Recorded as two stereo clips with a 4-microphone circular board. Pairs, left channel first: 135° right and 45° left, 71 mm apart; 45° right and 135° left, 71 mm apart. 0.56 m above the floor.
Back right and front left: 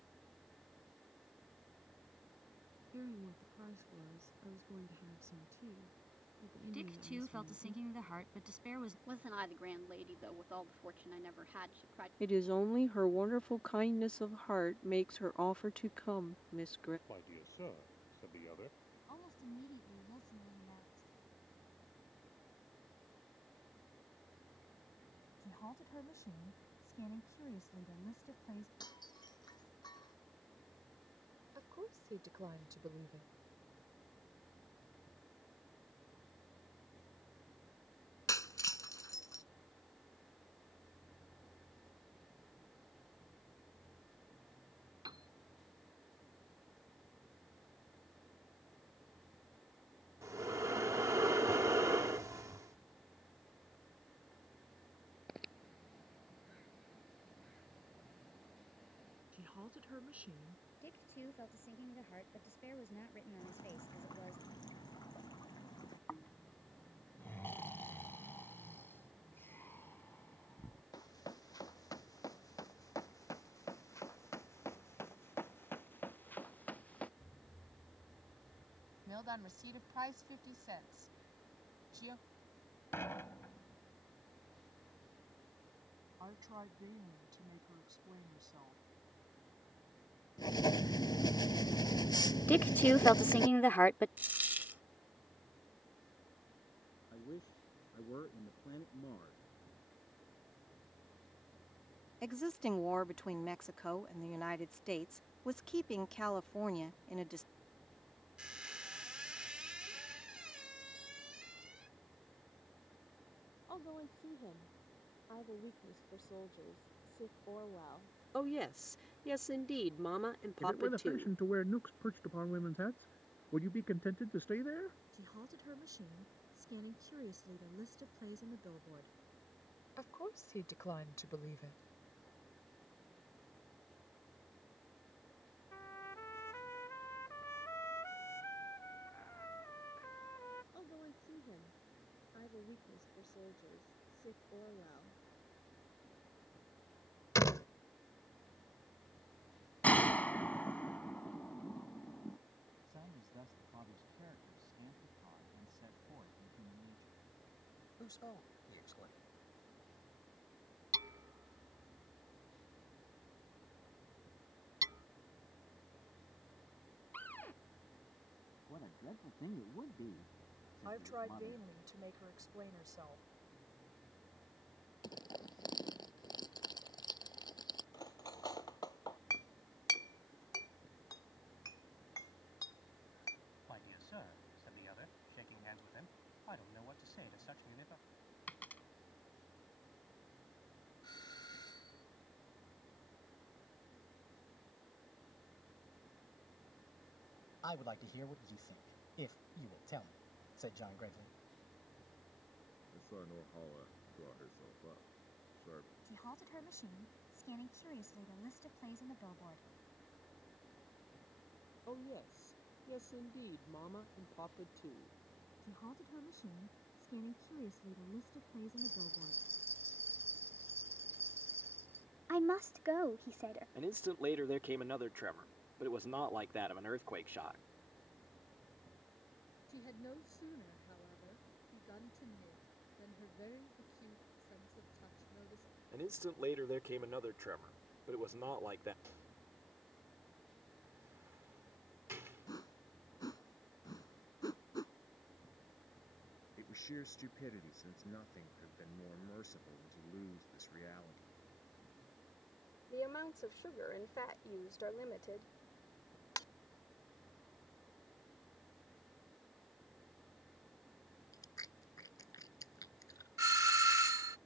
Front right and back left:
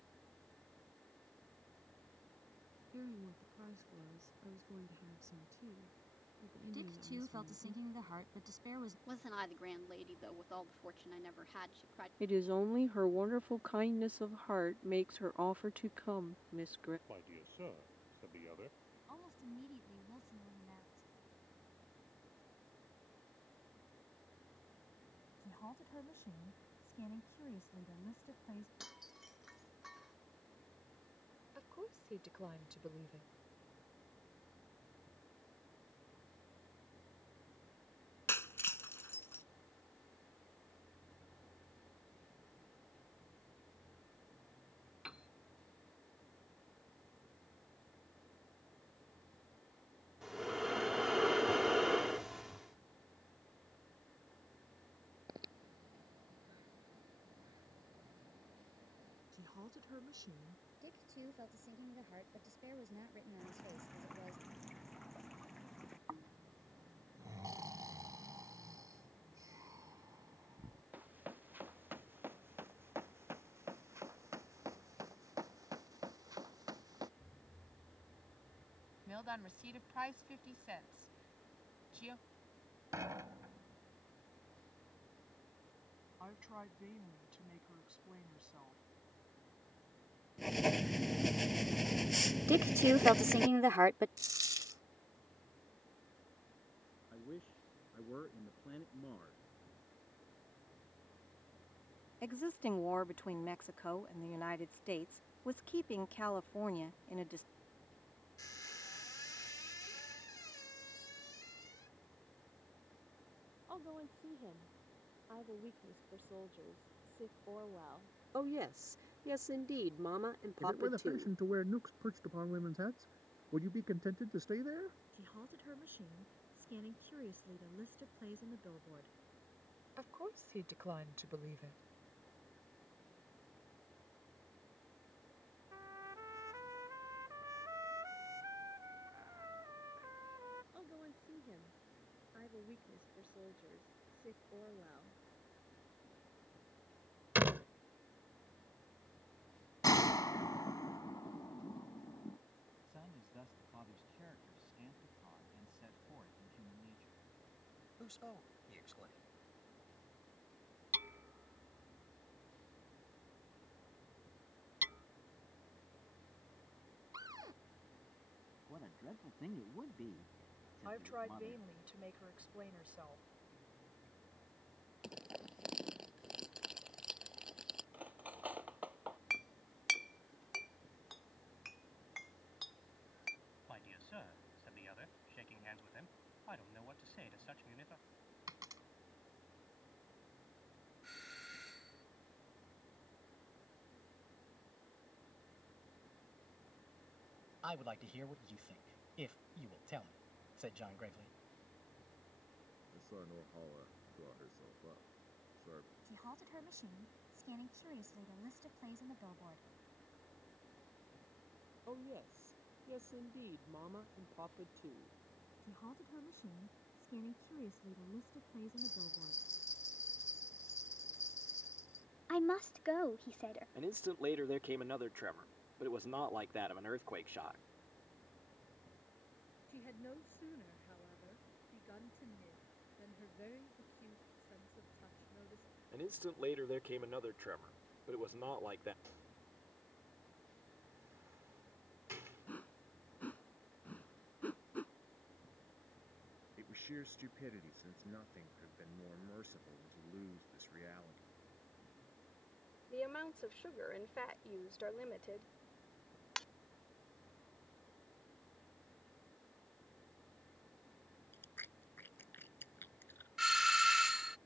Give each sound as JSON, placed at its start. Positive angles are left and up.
{"t": 2.9, "sound": "a woman speaking", "azimuth_deg": 95}
{"t": 6.7, "sound": "a woman speaking", "azimuth_deg": 120}
{"t": 9.1, "sound": "a woman speaking", "azimuth_deg": 45}
{"t": 12.2, "sound": "a woman speaking", "azimuth_deg": 170}
{"t": 17.1, "sound": "a man speaking", "azimuth_deg": -175}
{"t": 19.1, "sound": "a woman speaking", "azimuth_deg": -145}
{"t": 25.4, "sound": "a woman speaking", "azimuth_deg": -95}
{"t": 28.8, "sound": "dishes clattering", "azimuth_deg": -140}
{"t": 31.6, "sound": "a woman speaking", "azimuth_deg": 60}
{"t": 38.3, "sound": "breaking glass", "azimuth_deg": -100}
{"t": 45.0, "sound": "a piano", "azimuth_deg": 55}
{"t": 50.2, "sound": "breathing", "azimuth_deg": 55}
{"t": 55.3, "sound": "breathing", "azimuth_deg": 140}
{"t": 59.3, "sound": "a woman speaking", "azimuth_deg": 115}
{"t": 60.8, "sound": "a woman speaking", "azimuth_deg": 170}
{"t": 63.4, "sound": "dripping", "azimuth_deg": -130}
{"t": 66.1, "sound": "snoring", "azimuth_deg": 165}
{"t": 70.9, "sound": "running footsteps", "azimuth_deg": -160}
{"t": 77.2, "sound": "an explosion", "azimuth_deg": -145}
{"t": 79.1, "sound": "a woman speaking", "azimuth_deg": 65}
{"t": 82.9, "sound": "dishes clattering", "azimuth_deg": 170}
{"t": 86.2, "sound": "a woman speaking", "azimuth_deg": 60}
{"t": 90.4, "sound": "writing", "azimuth_deg": -135}
{"t": 92.5, "sound": "a woman speaking", "azimuth_deg": 170}
{"t": 94.2, "sound": "a dropped coin", "azimuth_deg": 110}
{"t": 97.1, "sound": "a man speaking", "azimuth_deg": -120}
{"t": 102.2, "sound": "a woman speaking", "azimuth_deg": -70}
{"t": 108.4, "sound": "a squeak", "azimuth_deg": -30}
{"t": 113.7, "sound": "a woman speaking", "azimuth_deg": -165}
{"t": 118.3, "sound": "a woman speaking", "azimuth_deg": 140}
{"t": 120.6, "sound": "a man speaking", "azimuth_deg": 165}
{"t": 125.1, "sound": "a woman speaking", "azimuth_deg": 75}
{"t": 130.0, "sound": "a woman speaking", "azimuth_deg": -175}
{"t": 135.7, "sound": "a trumpet", "azimuth_deg": 170}
{"t": 140.7, "sound": "a woman speaking", "azimuth_deg": -155}
{"t": 147.3, "sound": "a door slam", "azimuth_deg": -165}
{"t": 149.8, "sound": "a gunshot", "azimuth_deg": -70}
{"t": 152.9, "sound": "a man speaking", "azimuth_deg": 60}
{"t": 158.0, "sound": "a man speaking", "azimuth_deg": -130}
{"t": 160.9, "sound": "hammering", "azimuth_deg": 80}
{"t": 167.1, "sound": "a cupboard door", "azimuth_deg": 160}
{"t": 168.7, "sound": "a man speaking", "azimuth_deg": -130}
{"t": 170.8, "sound": "a woman speaking", "azimuth_deg": 65}
{"t": 175.0, "sound": "crushing", "azimuth_deg": -145}
{"t": 177.9, "sound": "cutlery clinking", "azimuth_deg": -160}
{"t": 179.3, "sound": "a clink", "azimuth_deg": -135}
{"t": 183.7, "sound": "a man speaking", "azimuth_deg": -115}
{"t": 188.5, "sound": "a dropped coin", "azimuth_deg": 160}
{"t": 191.0, "sound": "a doorbell", "azimuth_deg": -135}
{"t": 197.6, "sound": "a man speaking", "azimuth_deg": -150}
{"t": 202.9, "sound": "a man speaking", "azimuth_deg": 170}
{"t": 206.1, "sound": "a woman speaking", "azimuth_deg": 180}
{"t": 211.9, "sound": "a woman speaking", "azimuth_deg": -175}
{"t": 215.6, "sound": "a woman speaking", "azimuth_deg": -95}
{"t": 218.8, "sound": "a bell", "azimuth_deg": -5}
{"t": 222.3, "sound": "a woman speaking", "azimuth_deg": 15}
{"t": 223.8, "sound": "a man speaking", "azimuth_deg": 90}
{"t": 229.7, "sound": "a woman speaking", "azimuth_deg": -105}
{"t": 235.9, "sound": "a man speaking", "azimuth_deg": 85}
{"t": 239.0, "sound": "a rattle", "azimuth_deg": 90}
{"t": 242.5, "sound": "a whoosh", "azimuth_deg": -110}
{"t": 246.6, "sound": "a man speaking", "azimuth_deg": -170}
{"t": 252.9, "sound": "a woman speaking", "azimuth_deg": -115}
{"t": 256.4, "sound": "a ringtone", "azimuth_deg": -125}
{"t": 261.3, "sound": "chewing", "azimuth_deg": -100}
{"t": 263.4, "sound": "a doorbell", "azimuth_deg": 55}